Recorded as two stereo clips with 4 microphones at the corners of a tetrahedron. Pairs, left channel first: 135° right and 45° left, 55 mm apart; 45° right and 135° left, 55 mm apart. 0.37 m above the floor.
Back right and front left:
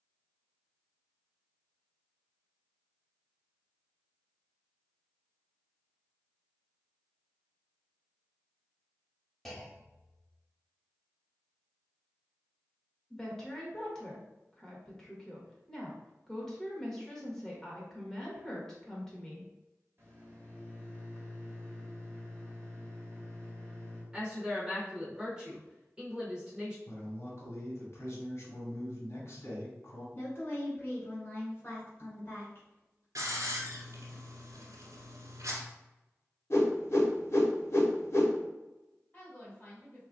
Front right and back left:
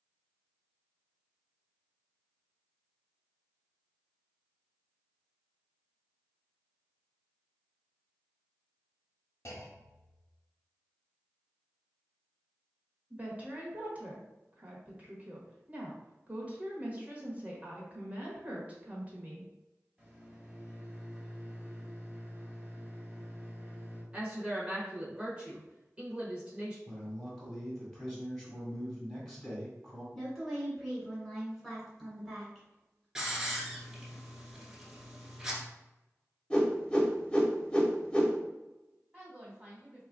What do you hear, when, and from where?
9.4 s a clunk: 45° right, 0.7 m
13.1 s a woman speaking: 150° left, 0.9 m
20.0 s a microwave: 70° left, 1.1 m
24.1 s a woman speaking: 100° left, 0.8 m
26.9 s a man speaking: 135° right, 1.3 m
30.1 s a woman speaking: 135° right, 1.7 m
33.1 s a hiss: 55° left, 0.9 m
36.5 s a whoosh: 115° right, 0.6 m
39.1 s a woman speaking: 175° left, 1.6 m